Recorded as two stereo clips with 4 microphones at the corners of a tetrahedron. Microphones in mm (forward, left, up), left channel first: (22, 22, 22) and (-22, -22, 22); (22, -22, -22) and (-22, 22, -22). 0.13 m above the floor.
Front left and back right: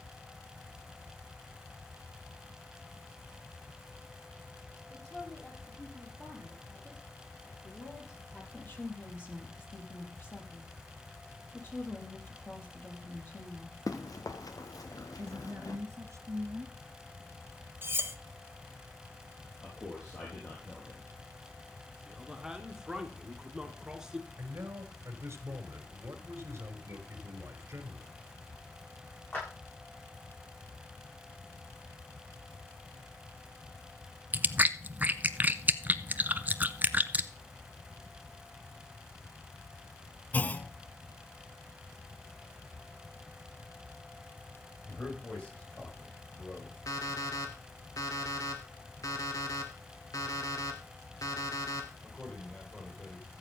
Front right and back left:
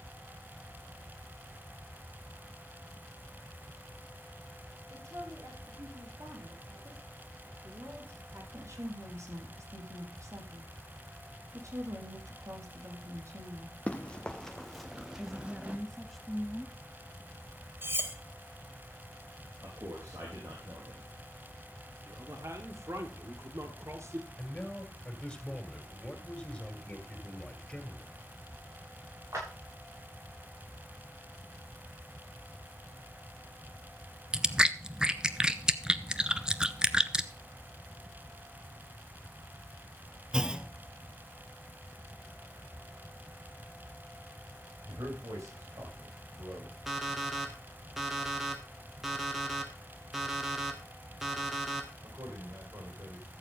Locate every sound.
4.9 s a woman speaking: 105° left, 5.5 m; by 8.4 s 80° left, 5.5 m
8.5 s a woman speaking: 100° left, 4 m
13.9 s running footsteps: 25° left, 1.5 m; by 15.8 s 70° left, 1.3 m
15.2 s a woman speaking: 125° right, 2 m
17.8 s cutlery clinking: straight behind, 1.5 m
19.6 s a man speaking: 95° left, 4.5 m
22.1 s a man speaking: 150° left, 1.7 m
24.4 s a man speaking: 110° right, 2.5 m
29.3 s a clap: 95° left, 8 m
34.3 s chewing: 160° right, 0.7 m
40.3 s a clunk: 75° left, 0.6 m
44.9 s a man speaking: 105° left, 8.5 m
46.9 s an alarm clock: 50° left, 1.9 m
52.0 s a man speaking: 110° left, 5 m